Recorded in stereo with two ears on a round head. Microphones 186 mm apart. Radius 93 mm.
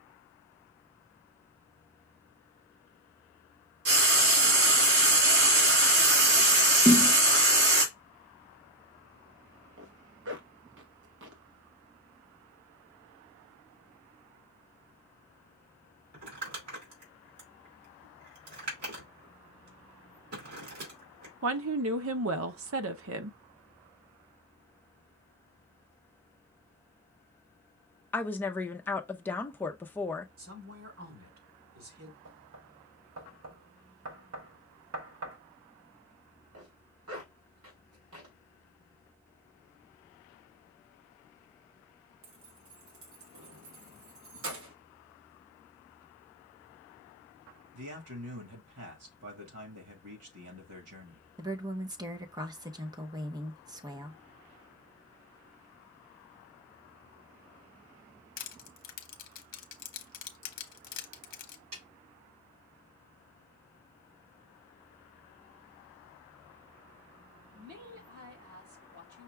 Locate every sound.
3.9 s frying: 60° right (ahead or behind), 1.8 m
6.8 s a snare drum: 15° right (ahead or behind), 0.8 m
9.8 s a zipper: 60° right (ahead or behind), 1.0 m
16.1 s crumpling: 85° right, 2.5 m
21.4 s a woman speaking: 70° right (ahead or behind), 0.6 m
28.1 s a woman speaking: 10° left (ahead or behind), 0.6 m
30.4 s a woman speaking: 70° right (ahead or behind), 3 m
32.2 s knocking: 65° right (ahead or behind), 1.3 m
36.5 s a zipper: 70° right (ahead or behind), 3 m
42.2 s keys jangling: 65° right (ahead or behind), 1.1 m
47.7 s a man speaking: 75° right (ahead or behind), 2 m
51.4 s a woman speaking: 20° right (ahead or behind), 0.7 m
58.4 s crushing: 40° left (ahead or behind), 1.0 m
61.7 s a snare drum: 80° right, 4 m
67.5 s a woman speaking: 80° right, 3.5 m